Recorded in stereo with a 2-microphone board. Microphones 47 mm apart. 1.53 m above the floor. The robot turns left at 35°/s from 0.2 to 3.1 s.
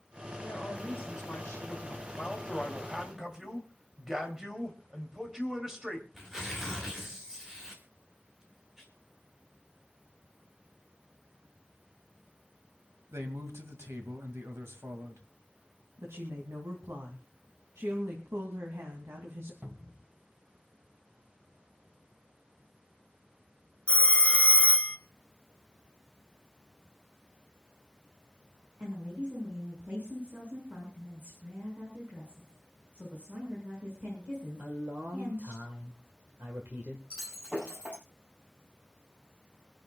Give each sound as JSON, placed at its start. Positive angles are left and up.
{"t": 0.4, "sound": "a woman speaking", "azimuth_deg": 130, "distance_m": 2.5}
{"t": 2.2, "sound": "a woman speaking", "azimuth_deg": 20, "distance_m": 3.0}
{"t": 6.1, "sound": "tearing paper", "side_deg": -10, "distance_m": 4.0}
{"t": 13.1, "sound": "a man speaking", "side_deg": -80, "distance_m": 2.0}
{"t": 16.0, "sound": "a woman speaking", "side_deg": -80, "distance_m": 2.5}
{"t": 19.6, "sound": "a cupboard door", "side_deg": -40, "distance_m": 3.0}
{"t": 23.9, "sound": "a phone ringing", "side_deg": 25, "distance_m": 0.9}
{"t": 28.8, "sound": "a woman speaking", "side_deg": -45, "distance_m": 5.5}
{"t": 34.6, "sound": "a man speaking", "side_deg": -60, "distance_m": 1.5}
{"t": 37.1, "sound": "breaking glass", "side_deg": -25, "distance_m": 9.5}